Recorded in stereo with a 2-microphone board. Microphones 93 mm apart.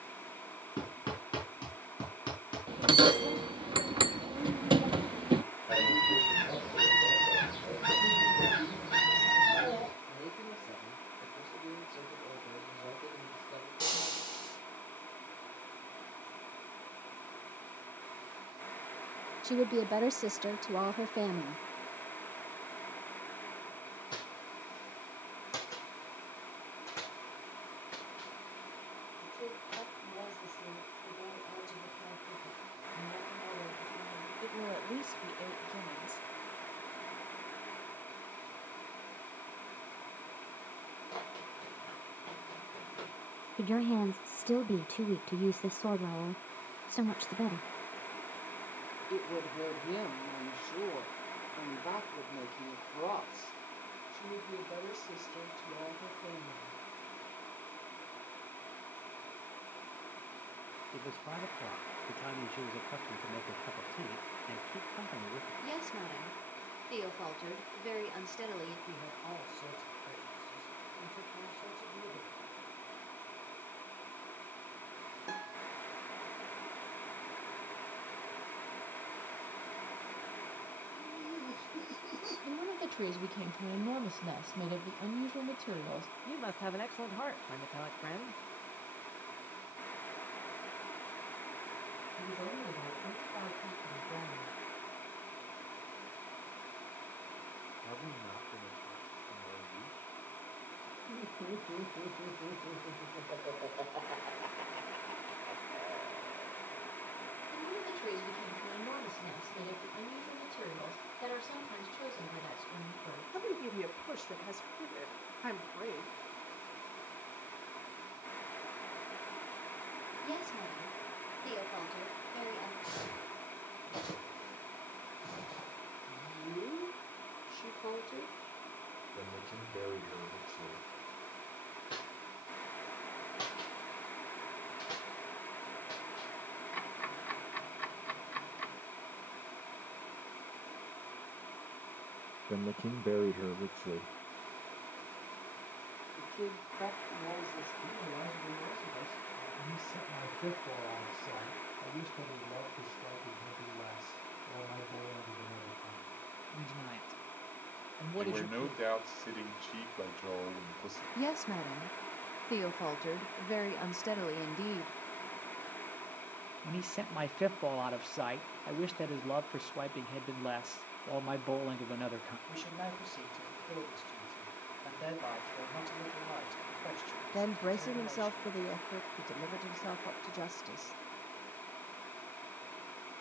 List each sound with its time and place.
0.8 s hammering: 60° left (ahead or behind), 7 m
2.7 s a bell: 65° right (ahead or behind), 0.5 m
5.7 s a scream: 55° left (ahead or behind), 7 m
10.1 s a man speaking: 55° left (ahead or behind), 10 m
13.8 s frying: 55° left (ahead or behind), 6 m
19.4 s a woman speaking: 45° right (ahead or behind), 0.6 m
24.1 s footsteps: 60° left (ahead or behind), 2.5 m; by 29.9 s 15° left (ahead or behind), 5 m
29.2 s a woman speaking: 45° left (ahead or behind), 7 m
34.4 s a woman speaking: 60° right (ahead or behind), 1.1 m
41.1 s running footsteps: 50° left (ahead or behind), 7 m; by 43.1 s 55° left (ahead or behind), 7.5 m
43.6 s a woman speaking: 20° left (ahead or behind), 0.8 m
49.1 s a woman speaking: 70° left (ahead or behind), 2 m
54.1 s a woman speaking: 40° left (ahead or behind), 5.5 m
60.9 s a man speaking: 20° left (ahead or behind), 0.9 m
65.6 s a woman speaking: 10° left (ahead or behind), 2.5 m
68.9 s a man speaking: 30° left (ahead or behind), 6 m
75.3 s a guitar: 30° right (ahead or behind), 1.9 m
80.9 s laughter: 30° left (ahead or behind), 7.5 m
82.4 s a woman speaking: 60° right (ahead or behind), 1.2 m
86.2 s a man speaking: 20° left (ahead or behind), 0.6 m
92.2 s a woman speaking: 35° left (ahead or behind), 7 m
97.8 s a man speaking: 55° left (ahead or behind), 1.3 m
101.1 s laughter: 30° right (ahead or behind), 2.5 m
107.5 s a woman speaking: 65° left (ahead or behind), 10 m
113.3 s a woman speaking: 5° left (ahead or behind), 2.5 m
120.2 s a woman speaking: 65° left (ahead or behind), 5.5 m
122.8 s footsteps: 55° left (ahead or behind), 7 m; by 125.8 s 45° left (ahead or behind), 6 m
126.1 s a woman speaking: 50° left (ahead or behind), 3 m
129.2 s a man speaking: 20° right (ahead or behind), 4 m
131.9 s footsteps: 70° left (ahead or behind), 4 m; by 136.3 s 45° left (ahead or behind), 7 m
136.7 s ticking: 20° left (ahead or behind), 1.3 m
142.5 s a man speaking: 25° right (ahead or behind), 0.6 m
146.2 s a woman speaking: 20° left (ahead or behind), 1.8 m
147.8 s a man speaking: 55° left (ahead or behind), 6.5 m
149.6 s a man speaking: 45° left (ahead or behind), 5 m
156.5 s a man speaking: 10° left (ahead or behind), 0.9 m
158.2 s a man speaking: 5° left (ahead or behind), 1.6 m
161.2 s a woman speaking: 30° left (ahead or behind), 0.7 m
166.6 s a man speaking: 10° right (ahead or behind), 1.0 m
172.5 s a man speaking: 5° left (ahead or behind), 5.5 m
177.3 s a woman speaking: 40° left (ahead or behind), 0.7 m